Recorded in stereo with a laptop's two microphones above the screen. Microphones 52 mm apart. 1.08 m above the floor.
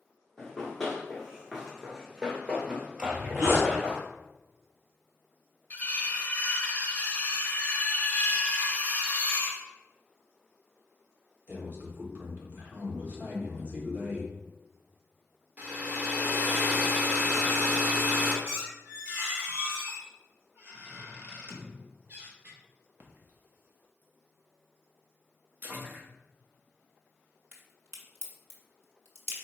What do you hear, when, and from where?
0.4 s running footsteps: 10° left (ahead or behind), 1.1 m; by 4.0 s 20° right (ahead or behind), 2.0 m
3.0 s a zipper: 65° right (ahead or behind), 1.6 m
5.7 s cutlery clinking: 30° left (ahead or behind), 0.6 m
11.5 s a man speaking: 40° right (ahead or behind), 1.8 m
15.6 s a hair dryer: 35° right (ahead or behind), 0.6 m
18.4 s a squeak: 40° right (ahead or behind), 0.7 m
23.0 s a splash: 35° right (ahead or behind), 0.6 m
27.5 s a crack: 45° right (ahead or behind), 0.9 m